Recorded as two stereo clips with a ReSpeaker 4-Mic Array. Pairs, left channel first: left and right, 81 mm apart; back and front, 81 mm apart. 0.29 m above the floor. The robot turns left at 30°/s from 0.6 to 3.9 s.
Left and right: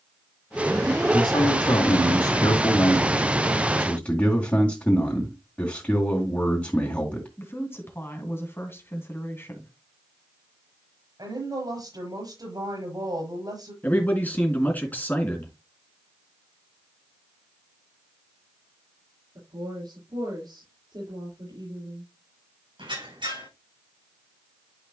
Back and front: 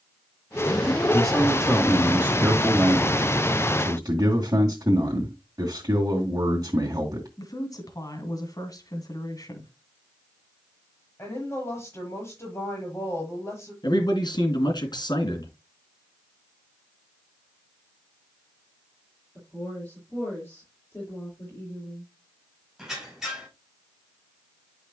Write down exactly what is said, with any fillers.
Useful of talking is careful language, so as to give offense to none, if skill of words may help it. The food supply was a first consideration. And in the luster most divine of all, the lesser... Everybody seemed much excited. Of course, of course, said Lawford eagerly.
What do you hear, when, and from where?
1.1 s a man speaking: 115° left, 2.5 m; by 7.3 s 35° left, 2.5 m
7.4 s a woman speaking: 145° left, 2.5 m
11.2 s a woman speaking: 125° right, 6.5 m
13.8 s a man speaking: 160° left, 2.5 m
19.4 s a woman speaking: 120° right, 6 m
22.8 s a squeak: 90° right, 7 m